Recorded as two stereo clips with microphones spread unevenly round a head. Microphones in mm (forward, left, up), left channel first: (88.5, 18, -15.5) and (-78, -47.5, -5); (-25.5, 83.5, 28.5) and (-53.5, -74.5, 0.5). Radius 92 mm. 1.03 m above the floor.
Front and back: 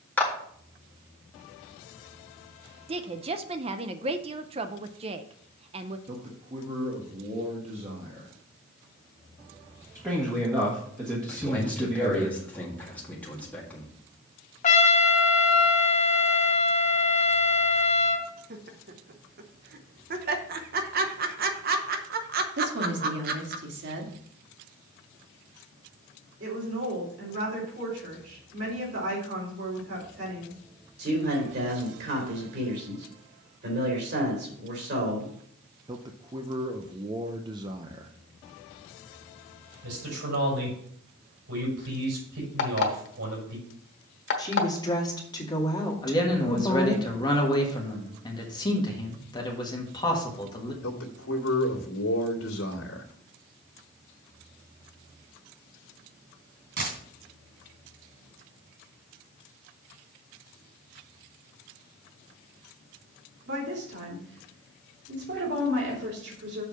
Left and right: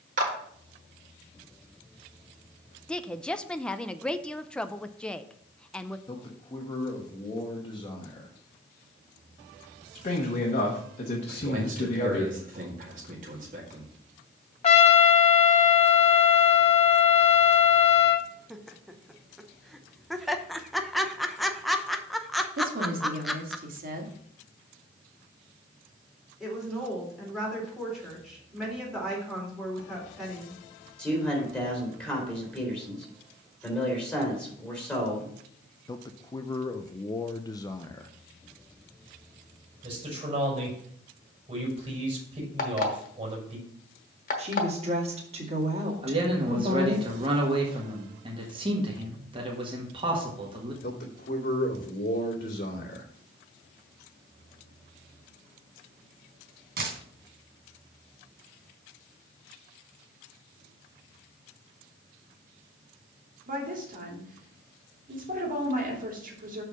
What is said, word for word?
Dick had just been having a great deal of trouble with Jake, and with the quiver of war desire. Strangely enough, as it seems to be Perry as the thing passed me to inspect him. This one is the youngest, he said. It was an old and rather poor church. Many of the icons were without pennies. Two hundred thousand copies of Peterson's familiar sonnets were sold. Felt the quiver of war desire. Mister Trinaldi, will you please pick me off one of the... She was dressed to go out. Lenin was ready to run away from him, and it seemed to him that it was impossible to live. Felt the quiver of war desire. By this time, in spite of all my efforts to preserve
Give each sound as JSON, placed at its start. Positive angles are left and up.
{"t": 0.2, "sound": "a clap", "azimuth_deg": -60, "distance_m": 1.8}
{"t": 2.9, "sound": "a woman speaking", "azimuth_deg": 180, "distance_m": 0.5}
{"t": 6.1, "sound": "a man speaking", "azimuth_deg": 145, "distance_m": 1.2}
{"t": 9.9, "sound": "a man speaking", "azimuth_deg": 125, "distance_m": 1.4}
{"t": 11.3, "sound": "a man speaking", "azimuth_deg": -60, "distance_m": 1.8}
{"t": 14.6, "sound": "a trumpet", "azimuth_deg": 35, "distance_m": 0.9}
{"t": 18.5, "sound": "laughter", "azimuth_deg": 180, "distance_m": 0.8}
{"t": 22.6, "sound": "a woman speaking", "azimuth_deg": -130, "distance_m": 1.7}
{"t": 26.4, "sound": "a woman speaking", "azimuth_deg": 170, "distance_m": 4.0}
{"t": 31.0, "sound": "a man speaking", "azimuth_deg": 165, "distance_m": 3.5}
{"t": 35.9, "sound": "a man speaking", "azimuth_deg": 145, "distance_m": 0.5}
{"t": 39.8, "sound": "a man speaking", "azimuth_deg": -155, "distance_m": 5.0}
{"t": 42.6, "sound": "an alarm clock", "azimuth_deg": 45, "distance_m": 1.1}
{"t": 44.4, "sound": "a woman speaking", "azimuth_deg": -45, "distance_m": 2.0}
{"t": 46.0, "sound": "a man speaking", "azimuth_deg": -45, "distance_m": 1.6}
{"t": 50.8, "sound": "a man speaking", "azimuth_deg": 40, "distance_m": 2.0}
{"t": 56.8, "sound": "a dropped coin", "azimuth_deg": -130, "distance_m": 3.5}
{"t": 63.5, "sound": "a woman speaking", "azimuth_deg": -130, "distance_m": 3.0}